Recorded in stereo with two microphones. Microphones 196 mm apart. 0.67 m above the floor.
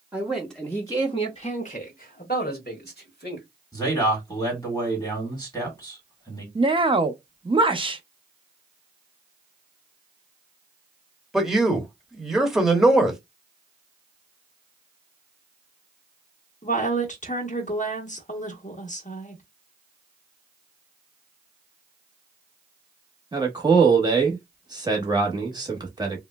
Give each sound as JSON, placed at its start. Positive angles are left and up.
{"t": 0.1, "sound": "a man speaking", "side_deg": -10, "distance_m": 0.8}
{"t": 3.7, "sound": "a man speaking", "side_deg": 20, "distance_m": 2.0}
{"t": 6.5, "sound": "a woman speaking", "side_deg": -30, "distance_m": 0.5}
{"t": 11.3, "sound": "a man speaking", "side_deg": 0, "distance_m": 0.9}
{"t": 16.6, "sound": "a woman speaking", "side_deg": 40, "distance_m": 1.6}
{"t": 23.3, "sound": "a man speaking", "side_deg": -20, "distance_m": 1.2}